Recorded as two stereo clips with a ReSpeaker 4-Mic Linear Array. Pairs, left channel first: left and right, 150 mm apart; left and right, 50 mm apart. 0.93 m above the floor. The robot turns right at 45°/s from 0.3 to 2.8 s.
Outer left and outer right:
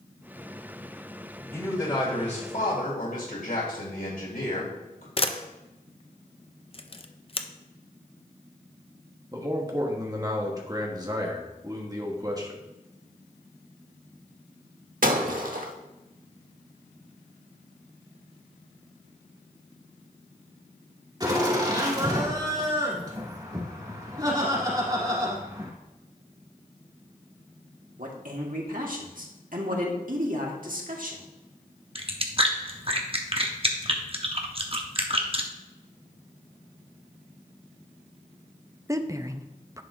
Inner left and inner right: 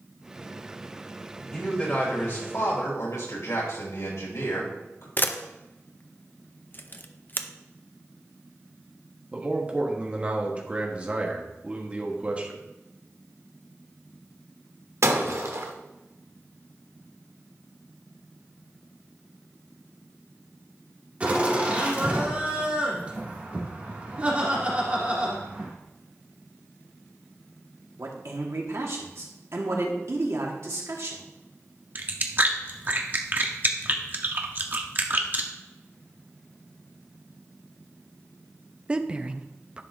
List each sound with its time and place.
1.5 s a man speaking: 15° left, 3.5 m; by 5.1 s 75° left, 3.5 m
5.2 s a camera shutter: 40° left (ahead or behind), 0.5 m
9.3 s a man speaking: 25° right (ahead or behind), 1.3 m
15.0 s breaking glass: 70° right (ahead or behind), 1.0 m
21.2 s laughter: 25° right (ahead or behind), 3 m
28.0 s a man speaking: 65° right (ahead or behind), 1.6 m
31.9 s chewing: 40° right (ahead or behind), 0.8 m
38.9 s a woman speaking: 20° right (ahead or behind), 0.6 m